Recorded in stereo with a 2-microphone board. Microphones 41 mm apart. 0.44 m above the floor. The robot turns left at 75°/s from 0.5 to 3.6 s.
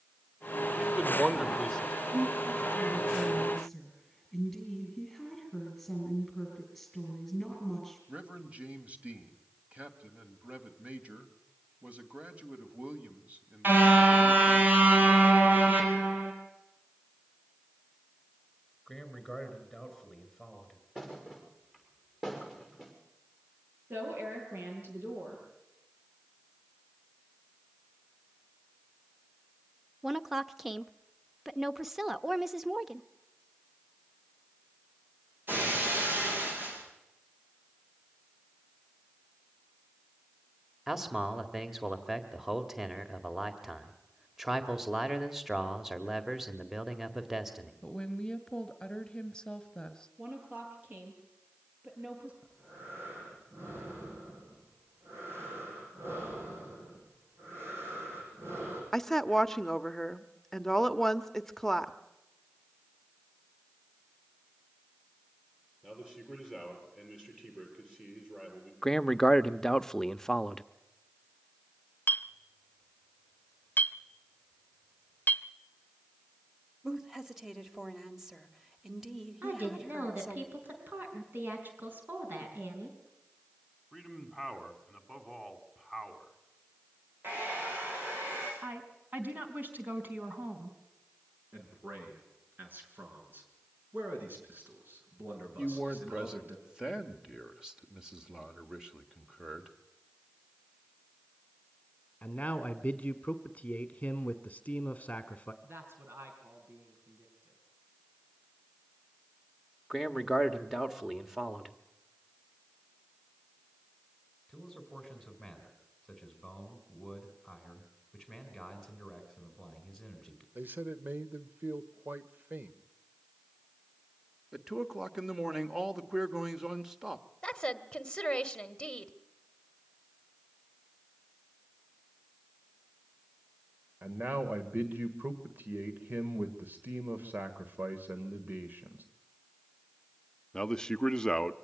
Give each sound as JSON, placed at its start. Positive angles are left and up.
{"t": 0.8, "sound": "a man speaking", "azimuth_deg": -140, "distance_m": 1.7}
{"t": 2.1, "sound": "a woman speaking", "azimuth_deg": -70, "distance_m": 7.0}
{"t": 8.1, "sound": "a man speaking", "side_deg": -35, "distance_m": 2.5}
{"t": 13.6, "sound": "a car horn", "side_deg": -50, "distance_m": 5.5}
{"t": 18.9, "sound": "a man speaking", "side_deg": 0, "distance_m": 5.0}
{"t": 20.9, "sound": "a thud", "side_deg": -15, "distance_m": 7.0}
{"t": 23.9, "sound": "a woman speaking", "side_deg": -65, "distance_m": 9.5}
{"t": 30.0, "sound": "a woman speaking", "side_deg": -5, "distance_m": 0.8}
{"t": 35.5, "sound": "breaking glass", "side_deg": -60, "distance_m": 8.5}
{"t": 40.9, "sound": "a man speaking", "side_deg": -10, "distance_m": 1.8}
{"t": 47.8, "sound": "a woman speaking", "side_deg": 20, "distance_m": 2.0}
{"t": 50.2, "sound": "a woman speaking", "side_deg": -35, "distance_m": 9.0}
{"t": 52.4, "sound": "breathing", "side_deg": -90, "distance_m": 9.5}
{"t": 58.9, "sound": "a woman speaking", "side_deg": 10, "distance_m": 1.0}
{"t": 65.8, "sound": "a man speaking", "side_deg": -15, "distance_m": 8.5}
{"t": 68.8, "sound": "a man speaking", "side_deg": 15, "distance_m": 0.7}
{"t": 72.1, "sound": "a clink", "side_deg": 50, "distance_m": 0.8}
{"t": 76.8, "sound": "a woman speaking", "side_deg": -10, "distance_m": 1.8}
{"t": 79.4, "sound": "a woman speaking", "side_deg": -55, "distance_m": 5.5}
{"t": 83.9, "sound": "a man speaking", "side_deg": -10, "distance_m": 3.0}
{"t": 87.2, "sound": "a hair dryer", "side_deg": -60, "distance_m": 9.5}
{"t": 88.6, "sound": "a woman speaking", "side_deg": -50, "distance_m": 3.5}
{"t": 91.5, "sound": "a man speaking", "side_deg": -50, "distance_m": 6.5}
{"t": 95.6, "sound": "a man speaking", "side_deg": -15, "distance_m": 1.6}
{"t": 102.2, "sound": "a man speaking", "side_deg": 30, "distance_m": 1.4}
{"t": 105.6, "sound": "a man speaking", "side_deg": -75, "distance_m": 4.5}
{"t": 109.9, "sound": "a man speaking", "side_deg": -5, "distance_m": 1.6}
{"t": 114.5, "sound": "a man speaking", "side_deg": 0, "distance_m": 4.0}
{"t": 120.5, "sound": "a man speaking", "side_deg": -50, "distance_m": 1.2}
{"t": 124.5, "sound": "a man speaking", "side_deg": -10, "distance_m": 1.2}
{"t": 127.4, "sound": "a woman speaking", "side_deg": 20, "distance_m": 1.4}
{"t": 134.0, "sound": "a man speaking", "side_deg": -50, "distance_m": 1.7}
{"t": 140.5, "sound": "a man speaking", "side_deg": 20, "distance_m": 0.7}